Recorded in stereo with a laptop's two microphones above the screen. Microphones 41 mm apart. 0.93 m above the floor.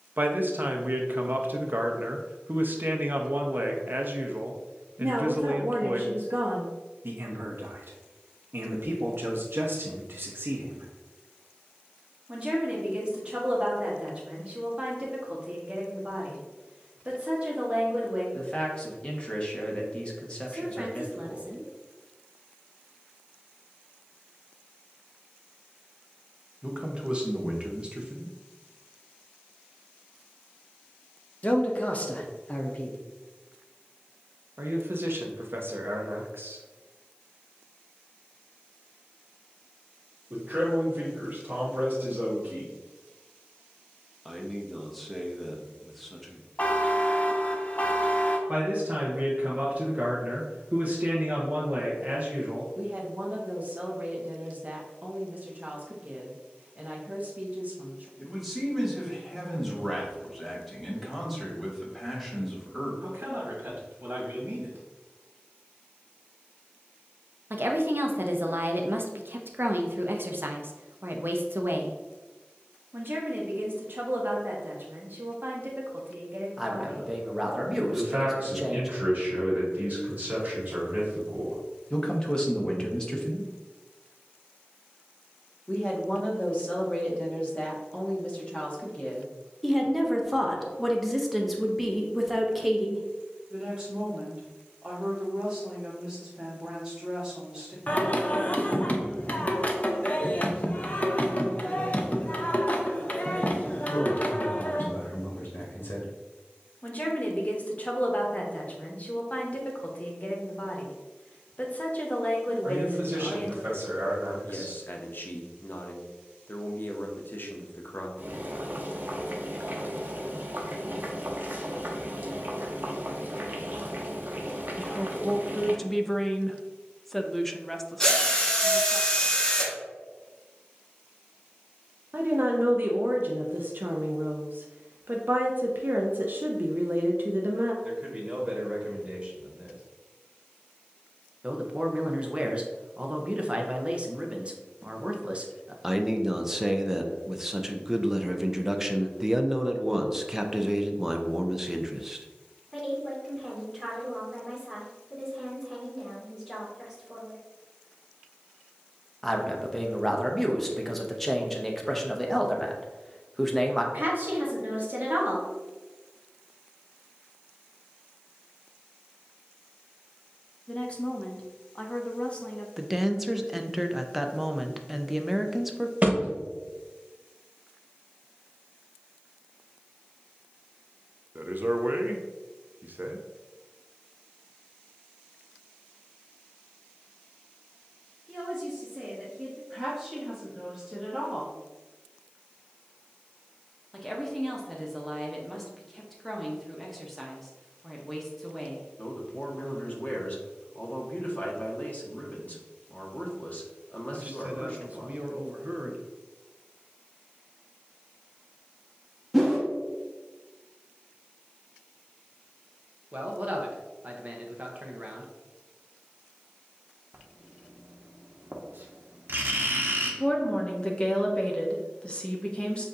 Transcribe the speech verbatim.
By this time we had come up to the gardener, who was standing on one leg, as usual, and now, busily employed. She was gone. The emperor died, and the people chose Justin to succeed him. When Germany begins to trouble about that Dutchman, she will find difficulty in getting the body. But such are the languid wit. The facts of interest show that these conceptions Sir are difficult. Levison. You'll come to us in the winter, Mister Finn? Dome de Costa, I repeat. Are you a physician, Professor Aronnax? With trembling fingers, Tom pressed his own key. I need not say that with such a... By this time we had come up to the gardener, who was standing on one leg, as usual. We had one of those celebrated dinners that only Mister Charles could give, and I heard speeches from... It would seem as if heaven's wrath was acting in concert with the passions of earth. How can I repent when I really mean it? Like everything else that is alive, it must be kept growing through exercise, or it wastes away. When Germany begins to trouble about that Dutchman, she will find difficulty in getting... I'm really being rather amused. The facts of interest show that these conceptions are mythical. You'll come to us in the winter, Mister Finn? We had one of those celebrated dinners that only Mister Charles could give. He had never thought what existence would be without Katie. The next moment, I heard the rustling of Missus Van Brandt's dress on the stage. When Germany begins to trouble about that Dutchman, she will find difficulty in getting the body. But such are the languid ways... Are you a physician, Professor Aronnax? Yes, added she, nodding. There will be a repetition of the cry. It won't prove to be Vereen, said Lucian restlessly. I do not know the origin of this charming rose, but by its appearance it should be related to the demand. There could be no better recommendation than this. Though the poor milliner's wares, although beautified by lace and ribbons, are worthless. I need not say that, with such a good letter of introduction, the unknown at once captivated my warmest interest. My ape-like companion trotted along by my side, with his hands hanging down and his jaw thrust forward. I remember being rather amused because of the change in the expression of the elder man, whose name I... Perhaps she hasn't noticed it at all. The next moment, I heard the rustling of... The dancers entered at that moment, and the Americans were... That is our way, he said. He always used to say that he... Perhaps she hasn't noticed it at all. Like everything else that is alive, it must be kept growing through exercise, or it wastes away. Though the poor milliner's wares, although beautified by lace and ribbons, are worthless unless you are version we are overheard. Well, what of it? I demanded without turning around. Toward morning, the gale abated. The sea became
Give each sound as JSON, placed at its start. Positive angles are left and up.
{"t": 0.2, "sound": "a man speaking", "side_deg": -55, "distance_m": 0.7}
{"t": 5.0, "sound": "a woman speaking", "side_deg": -70, "distance_m": 0.9}
{"t": 7.0, "sound": "a man speaking", "side_deg": -70, "distance_m": 0.8}
{"t": 12.3, "sound": "a woman speaking", "side_deg": -30, "distance_m": 1.3}
{"t": 18.3, "sound": "a man speaking", "side_deg": 25, "distance_m": 1.3}
{"t": 20.5, "sound": "a woman speaking", "side_deg": -35, "distance_m": 0.8}
{"t": 26.6, "sound": "a man speaking", "side_deg": -25, "distance_m": 0.8}
{"t": 31.4, "sound": "a man speaking", "side_deg": 35, "distance_m": 0.7}
{"t": 34.6, "sound": "a man speaking", "side_deg": -70, "distance_m": 0.7}
{"t": 40.3, "sound": "a man speaking", "side_deg": -45, "distance_m": 1.8}
{"t": 44.2, "sound": "a man speaking", "side_deg": 0, "distance_m": 0.6}
{"t": 46.6, "sound": "a buzzer", "side_deg": 35, "distance_m": 0.5}
{"t": 48.5, "sound": "a man speaking", "side_deg": -35, "distance_m": 0.8}
{"t": 52.8, "sound": "a woman speaking", "side_deg": -45, "distance_m": 1.1}
{"t": 58.2, "sound": "a man speaking", "side_deg": 0, "distance_m": 2.0}
{"t": 63.0, "sound": "a man speaking", "side_deg": -70, "distance_m": 1.6}
{"t": 67.5, "sound": "a woman speaking", "side_deg": -65, "distance_m": 0.7}
{"t": 72.9, "sound": "a woman speaking", "side_deg": -60, "distance_m": 1.1}
{"t": 76.6, "sound": "a man speaking", "side_deg": -5, "distance_m": 1.0}
{"t": 77.9, "sound": "a man speaking", "side_deg": -45, "distance_m": 2.0}
{"t": 81.9, "sound": "a man speaking", "side_deg": 20, "distance_m": 1.2}
{"t": 85.7, "sound": "a woman speaking", "side_deg": 30, "distance_m": 1.6}
{"t": 89.6, "sound": "a woman speaking", "side_deg": 0, "distance_m": 0.6}
{"t": 93.5, "sound": "a woman speaking", "side_deg": -20, "distance_m": 1.5}
{"t": 97.9, "sound": "singing", "side_deg": 40, "distance_m": 0.7}
{"t": 103.9, "sound": "a man speaking", "side_deg": 50, "distance_m": 1.0}
{"t": 106.8, "sound": "a woman speaking", "side_deg": 40, "distance_m": 0.8}
{"t": 112.6, "sound": "a man speaking", "side_deg": -70, "distance_m": 1.7}
{"t": 114.4, "sound": "a man speaking", "side_deg": 55, "distance_m": 0.7}
{"t": 118.2, "sound": "boiling", "side_deg": -50, "distance_m": 0.9}
{"t": 124.8, "sound": "a woman speaking", "side_deg": 5, "distance_m": 0.6}
{"t": 128.0, "sound": "a drill", "side_deg": 15, "distance_m": 0.7}
{"t": 132.1, "sound": "a woman speaking", "side_deg": -55, "distance_m": 0.6}
{"t": 137.8, "sound": "a man speaking", "side_deg": -20, "distance_m": 1.4}
{"t": 141.4, "sound": "a man speaking", "side_deg": -30, "distance_m": 0.7}
{"t": 145.8, "sound": "a man speaking", "side_deg": -10, "distance_m": 0.5}
{"t": 152.7, "sound": "a woman speaking", "side_deg": 10, "distance_m": 1.9}
{"t": 159.2, "sound": "a man speaking", "side_deg": 5, "distance_m": 0.5}
{"t": 163.9, "sound": "a woman speaking", "side_deg": -50, "distance_m": 1.3}
{"t": 170.7, "sound": "a woman speaking", "side_deg": 30, "distance_m": 0.6}
{"t": 172.8, "sound": "a woman speaking", "side_deg": -5, "distance_m": 0.5}
{"t": 176.0, "sound": "a thud", "side_deg": -40, "distance_m": 1.2}
{"t": 181.3, "sound": "a man speaking", "side_deg": -50, "distance_m": 0.5}
{"t": 188.3, "sound": "a woman speaking", "side_deg": -5, "distance_m": 0.8}
{"t": 189.7, "sound": "a woman speaking", "side_deg": 0, "distance_m": 2.0}
{"t": 193.9, "sound": "a woman speaking", "side_deg": 5, "distance_m": 0.8}
{"t": 199.0, "sound": "a man speaking", "side_deg": 40, "distance_m": 1.4}
{"t": 204.1, "sound": "a man speaking", "side_deg": -40, "distance_m": 0.7}
{"t": 209.3, "sound": "a whoosh", "side_deg": -5, "distance_m": 0.7}
{"t": 213.1, "sound": "a man speaking", "side_deg": -40, "distance_m": 0.8}
{"t": 217.1, "sound": "writing", "side_deg": -60, "distance_m": 1.0}
{"t": 220.2, "sound": "a woman speaking", "side_deg": 25, "distance_m": 0.8}